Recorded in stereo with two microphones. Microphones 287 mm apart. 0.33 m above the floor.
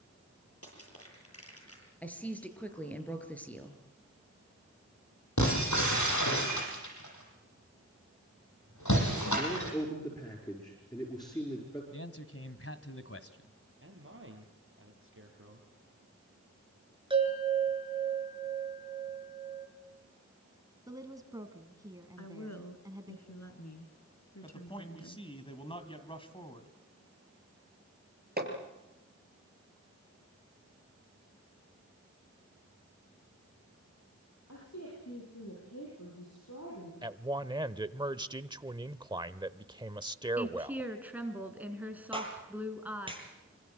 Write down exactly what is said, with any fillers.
I seized it quickly and broke the seal. Janet opened the package, and it was sealed, but... The answer came pat to the question. And mine, added the Scarecrow. The lid was broken here and I there, will, and had been... if you let me. At the point we see, they will not yet rush forward. At one end, it merged into an incline that became a stairwell. A tear trembled in her soft blue eye.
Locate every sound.
0.6 s crushing: 55° left (ahead or behind), 9 m
2.0 s a woman speaking: 5° left (ahead or behind), 4.5 m
5.4 s breaking glass: 85° left, 7 m
9.3 s a man speaking: 15° left (ahead or behind), 6 m
11.9 s a man speaking: 50° left (ahead or behind), 1.9 m
13.8 s a man speaking: 45° right (ahead or behind), 6 m
17.1 s a bell: 15° right (ahead or behind), 6 m
20.9 s a woman speaking: 15° right (ahead or behind), 2.5 m
22.2 s a woman speaking: 70° left (ahead or behind), 3.5 m
24.4 s a man speaking: 20° left (ahead or behind), 2.5 m
28.4 s hammering: 30° right (ahead or behind), 6 m
34.5 s a woman speaking: 70° left (ahead or behind), 9.5 m
37.0 s a man speaking: 15° right (ahead or behind), 0.9 m
40.4 s a woman speaking: 5° right (ahead or behind), 3.5 m
42.1 s a clap: 15° right (ahead or behind), 5.5 m